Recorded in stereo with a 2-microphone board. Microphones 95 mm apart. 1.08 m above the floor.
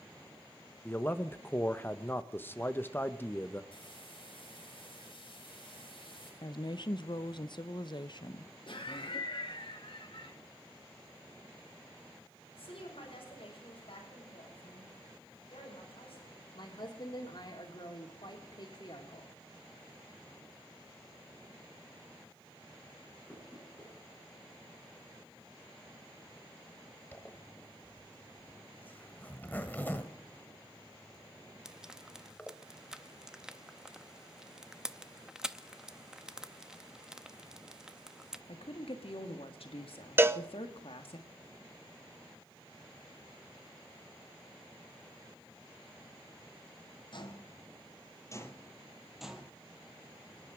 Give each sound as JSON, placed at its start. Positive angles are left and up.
{"t": 0.8, "sound": "a man speaking", "side_deg": 25, "distance_m": 0.9}
{"t": 3.7, "sound": "frying", "side_deg": 60, "distance_m": 5.5}
{"t": 6.4, "sound": "a woman speaking", "side_deg": 55, "distance_m": 0.7}
{"t": 8.7, "sound": "laughter", "side_deg": 60, "distance_m": 0.7}
{"t": 12.6, "sound": "a woman speaking", "side_deg": 75, "distance_m": 5.0}
{"t": 16.6, "sound": "a woman speaking", "side_deg": 60, "distance_m": 2.5}
{"t": 23.3, "sound": "knocking", "side_deg": 20, "distance_m": 9.5}
{"t": 27.1, "sound": "a zipper", "side_deg": 20, "distance_m": 1.3}
{"t": 31.6, "sound": "frying", "side_deg": -10, "distance_m": 0.6}
{"t": 38.5, "sound": "a woman speaking", "side_deg": 75, "distance_m": 1.7}
{"t": 40.2, "sound": "a cowbell", "side_deg": -25, "distance_m": 0.6}
{"t": 47.1, "sound": "footsteps", "side_deg": 55, "distance_m": 2.0}